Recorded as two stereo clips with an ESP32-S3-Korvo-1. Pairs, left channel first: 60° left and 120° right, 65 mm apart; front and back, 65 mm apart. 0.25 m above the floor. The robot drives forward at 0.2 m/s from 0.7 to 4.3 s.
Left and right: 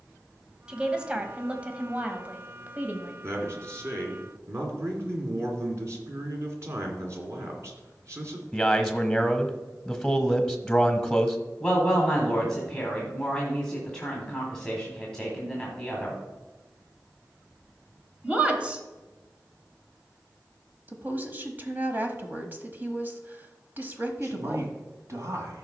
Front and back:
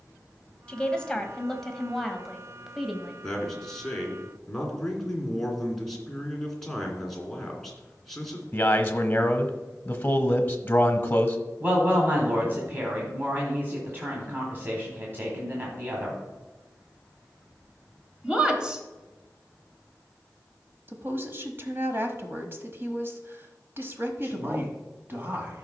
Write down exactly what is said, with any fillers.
She gave a start and looked at him wildly, pleadingly. That is to say, not greatly more than this period of time has elapsed since it... The eyes were narrowed, the full lips drawn close. Well, well, my lord, said Parry, more uneasy at the turn the conversation had taken than at the other. What? Suppose it should turn out afterwards that he was disreputable. She might die.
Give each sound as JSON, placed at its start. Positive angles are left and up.
{"t": 0.7, "sound": "a woman speaking", "azimuth_deg": -60, "distance_m": 1.2}
{"t": 3.2, "sound": "a man speaking", "azimuth_deg": -80, "distance_m": 2.5}
{"t": 8.5, "sound": "a man speaking", "azimuth_deg": -20, "distance_m": 1.1}
{"t": 11.6, "sound": "a woman speaking", "azimuth_deg": 135, "distance_m": 1.7}
{"t": 18.2, "sound": "a woman speaking", "azimuth_deg": -130, "distance_m": 1.1}
{"t": 20.9, "sound": "a woman speaking", "azimuth_deg": -160, "distance_m": 1.2}
{"t": 24.2, "sound": "a man speaking", "azimuth_deg": -130, "distance_m": 2.0}